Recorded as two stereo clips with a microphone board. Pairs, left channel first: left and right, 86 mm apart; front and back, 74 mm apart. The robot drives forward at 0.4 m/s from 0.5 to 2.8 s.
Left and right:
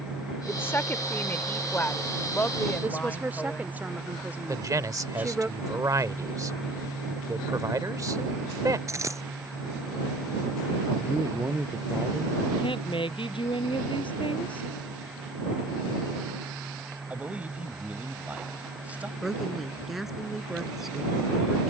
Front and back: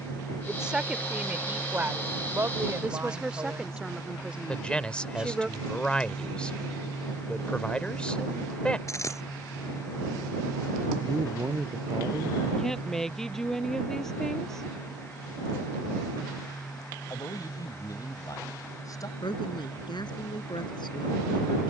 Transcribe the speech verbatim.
Its second theme in E flat is the lovely and This was her second term of imprisonment. The Genis has two varieties, good providers and thin. You was one with the father? Can't Maggie do any of these things? Although you can really like stuff. Brokenly, gaspingly, breathlessly, Hubert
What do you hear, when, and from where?
0.5 s a woman speaking: 110° left; by 3.8 s 150° left
2.8 s a woman speaking: 120° right
4.5 s a man speaking: 70° right
8.9 s a dropped coin: 45° right
11.0 s a man speaking: 145° right
12.6 s a woman speaking: 85° left
17.1 s a man speaking: 20° right
19.2 s a woman speaking: 5° right